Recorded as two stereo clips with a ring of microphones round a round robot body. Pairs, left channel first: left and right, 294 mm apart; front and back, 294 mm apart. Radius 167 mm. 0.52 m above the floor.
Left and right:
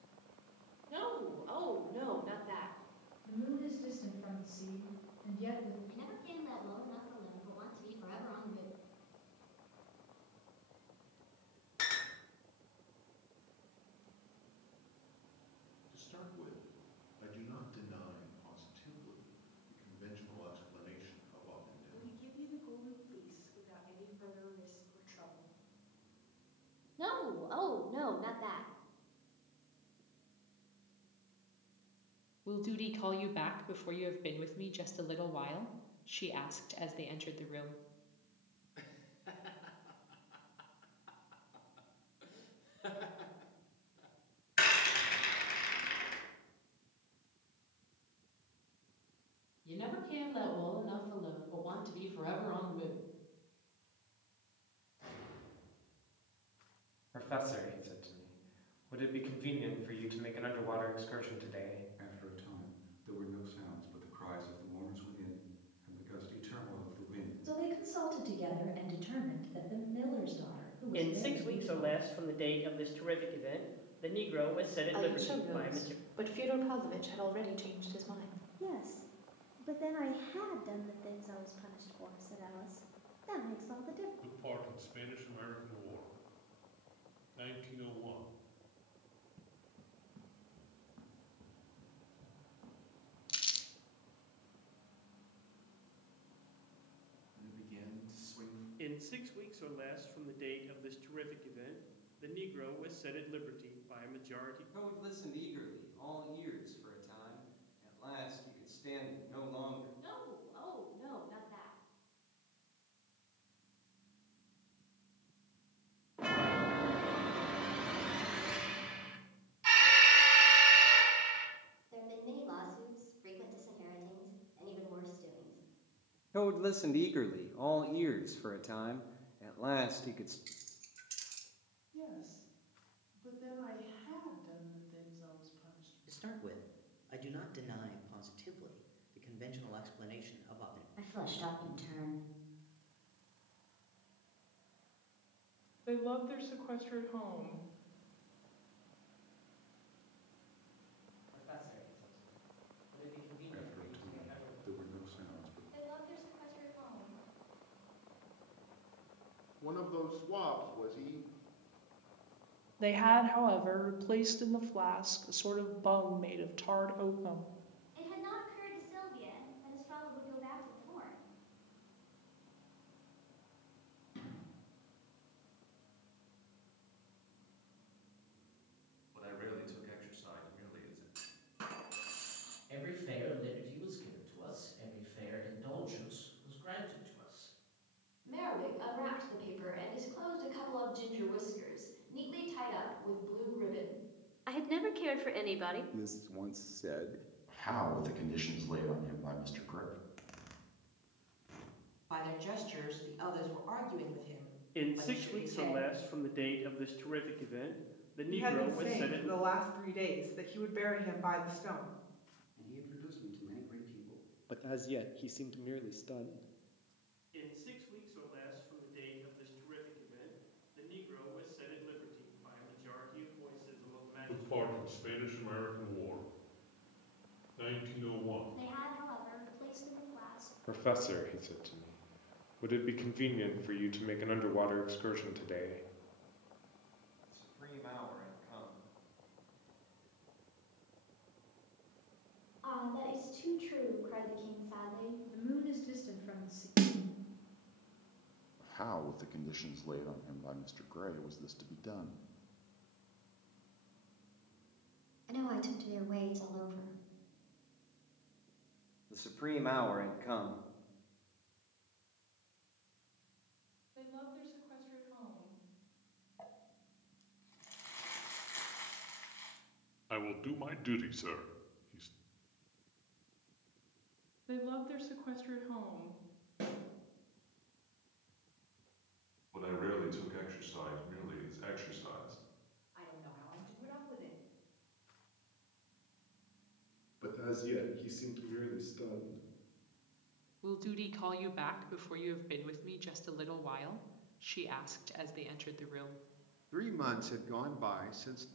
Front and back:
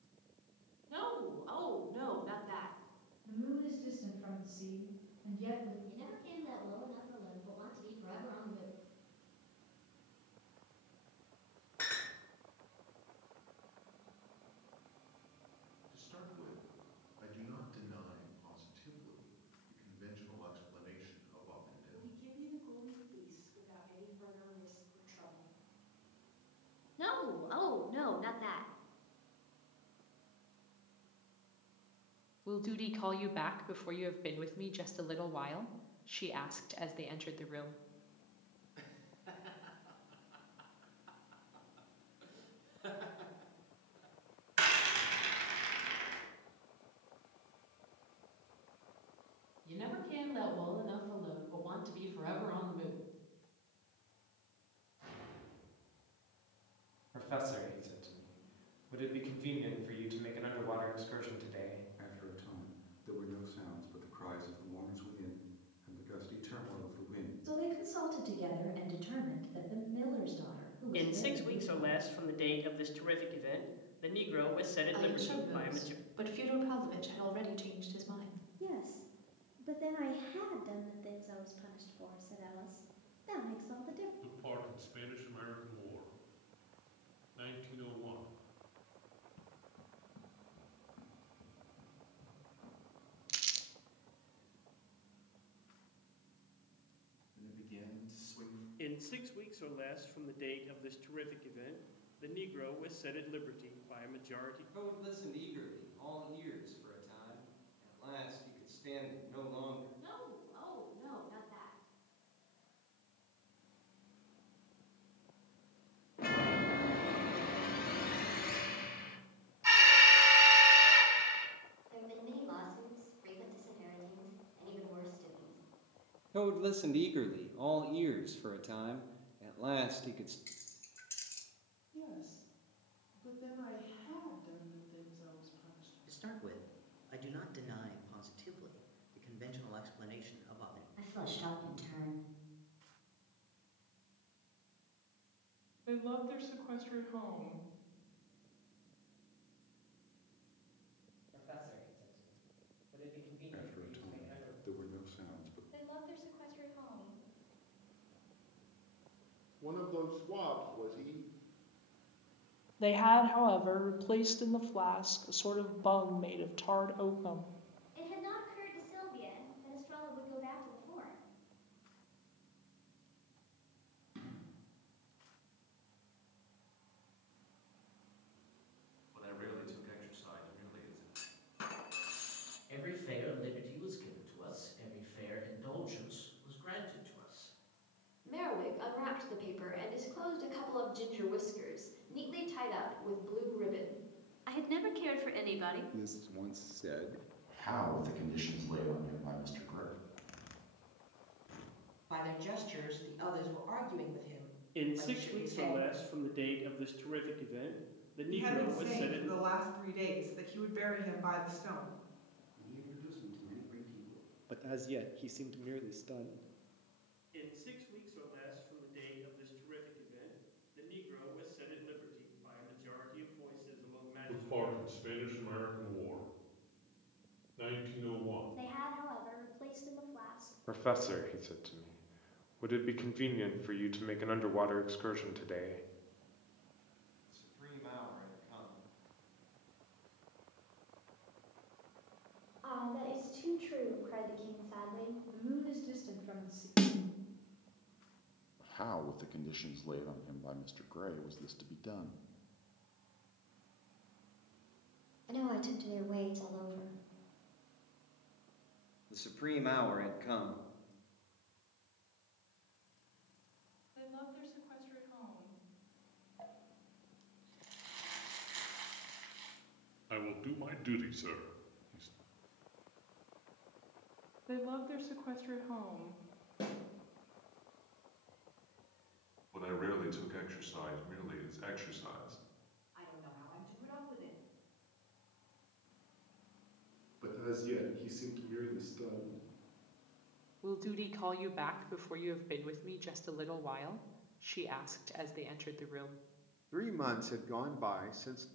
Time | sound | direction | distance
0.9 | a woman speaking | 150° right | 2 m
3.2 | a woman speaking | 140° left | 2.5 m
5.8 | a woman speaking | 120° left | 4.5 m
11.8 | a clink | 85° left | 1.3 m
15.9 | a man speaking | 155° left | 6.5 m
21.9 | a woman speaking | 140° left | 6.5 m
27.0 | a woman speaking | 20° right | 1.1 m
32.5 | a woman speaking | 80° left | 0.9 m
38.8 | laughter | 135° left | 1.8 m
44.6 | a rattle | 150° left | 2.5 m
49.6 | a woman speaking | 160° left | 4.5 m
55.0 | an explosion | 155° left | 4.5 m
57.1 | a man speaking | 175° left | 3.5 m
62.0 | a man speaking | 80° right | 5.5 m
67.4 | a woman speaking | 145° right | 4 m
70.9 | a man speaking | 5° left | 1.6 m
74.9 | a woman speaking | 170° right | 2.5 m
78.6 | a woman speaking | 160° right | 1.3 m
84.2 | a man speaking | 150° right | 3 m
89.2 | footsteps | 15° right | 0.7 m
93.3 | crumpling | 165° left | 0.7 m
97.3 | a man speaking | 65° right | 4.5 m
98.8 | a man speaking | 45° right | 1.0 m
104.7 | a man speaking | 170° left | 4.5 m
110.0 | a woman speaking | 160° left | 6 m
116.2 | a chime | 5° right | 1.2 m
119.6 | an alarm | 100° right | 6 m
121.9 | a woman speaking | 170° right | 5 m
126.3 | a man speaking | 155° left | 0.7 m
130.5 | keys jangling | 80° right | 1.3 m
131.9 | a woman speaking | 70° right | 5.5 m
136.1 | a man speaking | 145° right | 1.9 m
141.0 | a woman speaking | 175° right | 3.5 m
145.9 | a woman speaking | 175° left | 2.5 m
151.3 | a man speaking | 115° left | 2.0 m
153.5 | a man speaking | 55° right | 1.7 m
155.7 | a woman speaking | 65° right | 3.5 m
159.6 | a man speaking | 120° left | 1.3 m
162.8 | a woman speaking | 55° right | 0.8 m
167.9 | a woman speaking | 60° right | 5.5 m
174.2 | an explosion | 145° left | 4.5 m
179.1 | a man speaking | 150° right | 3.5 m
181.2 | a clunk | 45° right | 1.2 m
182.7 | a man speaking | 45° right | 5.5 m
188.2 | a woman speaking | 90° right | 5 m
194.5 | a woman speaking | 175° right | 1.5 m
195.9 | a man speaking | 165° right | 0.9 m
197.5 | a man speaking | 175° left | 3.5 m
199.9 | a zipper | straight ahead | 1.1 m
202.1 | a woman speaking | 125° right | 4 m
204.8 | a man speaking | 165° left | 1.2 m
208.3 | a woman speaking | 175° left | 2 m
212.6 | a man speaking | 130° left | 6 m
214.5 | a man speaking | 140° left | 0.7 m
217.3 | a man speaking | 120° right | 4.5 m
224.3 | a man speaking | 125° left | 1.8 m
228.6 | a woman speaking | 85° left | 1.5 m
230.7 | a man speaking | 80° left | 0.9 m
237.3 | a man speaking | 170° left | 3 m
242.6 | a woman speaking | 110° left | 2.5 m
245.3 | a woman speaking | 115° left | 1.1 m
246.8 | a snare drum | 85° right | 0.7 m
248.6 | a man speaking | 40° left | 0.7 m
255.3 | a woman speaking | 105° right | 2.5 m
259.1 | a man speaking | 15° left | 1.1 m
263.9 | a woman speaking | 35° right | 3.5 m
266.4 | crumpling | 170° left | 1.7 m
270.1 | a man speaking | straight behind | 1.1 m
274.5 | a woman speaking | 100° right | 1.2 m
276.6 | a snare drum | 75° right | 5 m
279.5 | a man speaking | 90° right | 4.5 m
282.9 | a woman speaking | 145° right | 3 m
287.2 | a man speaking | 140° left | 5 m
290.6 | a woman speaking | 100° right | 1.0 m
296.7 | a man speaking | 100° right | 1.0 m